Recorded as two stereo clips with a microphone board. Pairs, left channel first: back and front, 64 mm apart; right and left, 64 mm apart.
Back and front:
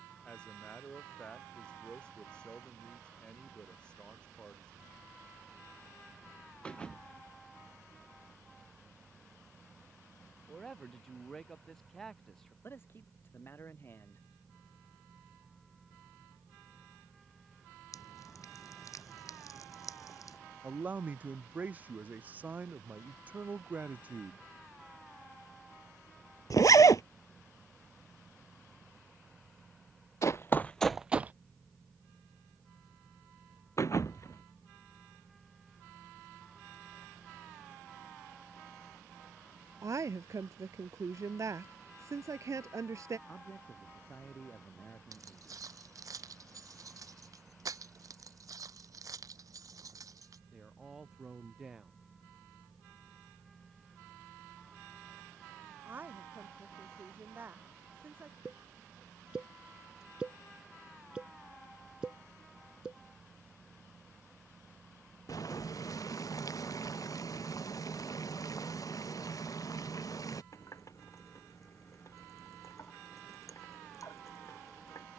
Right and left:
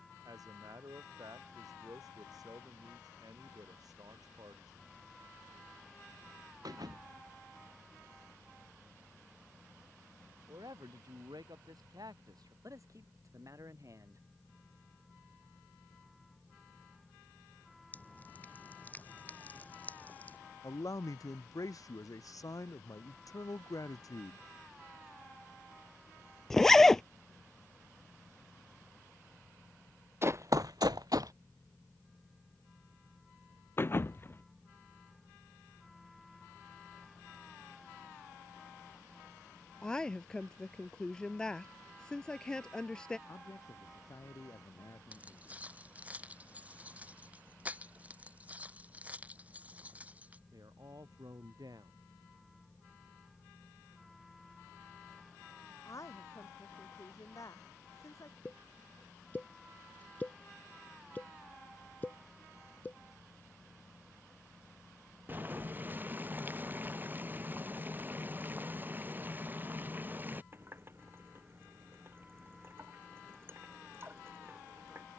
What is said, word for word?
As a matter of fact, his voice would seldom reach any but a staunch partisan. Wherever did you rake up this cactus? Let us keep to the matter in hand. Allow me to embrace you as a sign of my eternal gratitude. I have come to the conclusion that, since I can't understand objects of the Society of American Indians, they are all thrown down. I have come to the conclusion that, since I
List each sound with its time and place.
0.2 s a man speaking: 105° left
6.6 s a thud: 105° left
10.5 s a man speaking: 95° left
12.6 s a man speaking: 125° left
17.9 s dripping: 155° right
20.6 s a man speaking: 65° right
26.5 s a zipper: 170° right
30.2 s running footsteps: 140° left; by 31.3 s 60° left
33.8 s a thud: 145° right
39.8 s a woman speaking: 15° right
43.3 s a man speaking: 120° right
45.1 s keys jangling: 25° left
50.5 s a man speaking: 80° left
55.9 s a woman speaking: 60° right
58.5 s a pop: 65° right
65.3 s boiling: 150° left
70.5 s a running tap: 145° left